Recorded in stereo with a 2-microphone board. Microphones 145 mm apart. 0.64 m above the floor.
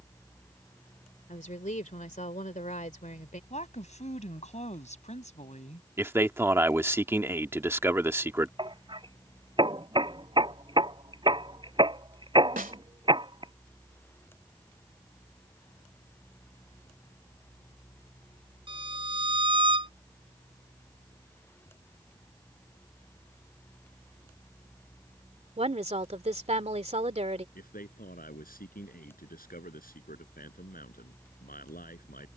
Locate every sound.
1.3 s a woman speaking: 60° left (ahead or behind)
3.5 s a woman speaking: 55° left (ahead or behind)
6.0 s a man speaking: 15° right (ahead or behind)
8.6 s hammering: 35° right (ahead or behind)
12.6 s a snare drum: 70° right (ahead or behind)
18.7 s a violin: 35° right (ahead or behind)
25.6 s a woman speaking: 50° right (ahead or behind)
27.6 s a man speaking: 80° left